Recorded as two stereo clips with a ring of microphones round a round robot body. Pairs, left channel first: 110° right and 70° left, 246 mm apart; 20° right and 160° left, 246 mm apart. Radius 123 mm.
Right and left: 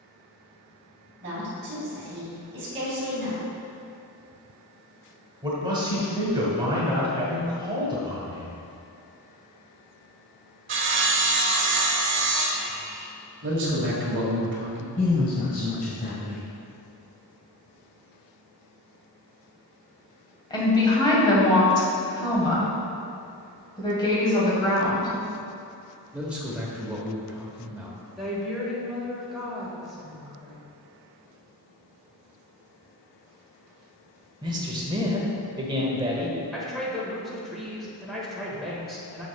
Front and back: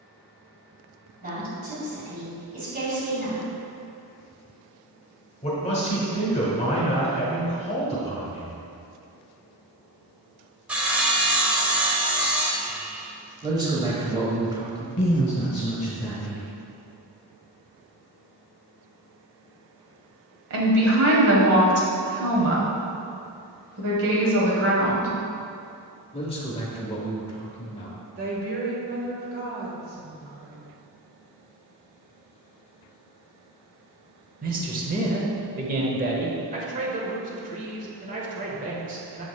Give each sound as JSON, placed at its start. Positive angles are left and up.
{"t": 1.2, "sound": "a woman speaking", "azimuth_deg": 120, "distance_m": 2.0}
{"t": 5.4, "sound": "a man speaking", "azimuth_deg": 10, "distance_m": 1.5}
{"t": 10.7, "sound": "sawing", "azimuth_deg": 75, "distance_m": 0.8}
{"t": 13.4, "sound": "a man speaking", "azimuth_deg": 90, "distance_m": 1.6}
{"t": 15.0, "sound": "a man speaking", "azimuth_deg": -65, "distance_m": 1.7}
{"t": 20.5, "sound": "a woman speaking", "azimuth_deg": 175, "distance_m": 1.9}
{"t": 26.1, "sound": "a man speaking", "azimuth_deg": -10, "distance_m": 0.8}
{"t": 28.2, "sound": "a woman speaking", "azimuth_deg": 160, "distance_m": 1.7}
{"t": 34.4, "sound": "a man speaking", "azimuth_deg": 130, "distance_m": 1.0}
{"t": 36.5, "sound": "a man speaking", "azimuth_deg": 160, "distance_m": 1.3}